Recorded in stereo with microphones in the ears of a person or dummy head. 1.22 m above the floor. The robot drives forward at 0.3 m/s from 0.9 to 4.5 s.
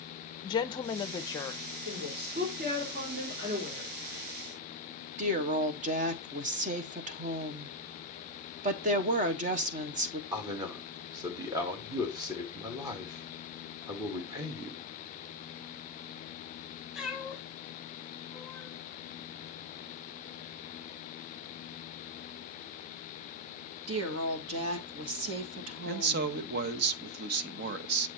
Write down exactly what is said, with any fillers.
Gentlemen of the jury. They will swoop down upon them unawares. Dear old Jack was safe at home. But there were adjustments. With Avenant, said the owl, you have saved my life. I will repay you. Dear old Jack was safe at home. And so it was with Lucy Morris.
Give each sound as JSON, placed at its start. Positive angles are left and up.
{"t": 0.4, "sound": "a woman speaking", "side_deg": 25, "distance_m": 0.5}
{"t": 1.9, "sound": "a woman speaking", "side_deg": -50, "distance_m": 3.0}
{"t": 5.2, "sound": "a woman speaking", "side_deg": -35, "distance_m": 0.8}
{"t": 10.3, "sound": "a man speaking", "side_deg": -20, "distance_m": 1.4}
{"t": 16.9, "sound": "a cat meowing", "side_deg": 0, "distance_m": 2.0}
{"t": 23.9, "sound": "a woman speaking", "side_deg": -75, "distance_m": 1.9}
{"t": 25.9, "sound": "a man speaking", "side_deg": -60, "distance_m": 0.7}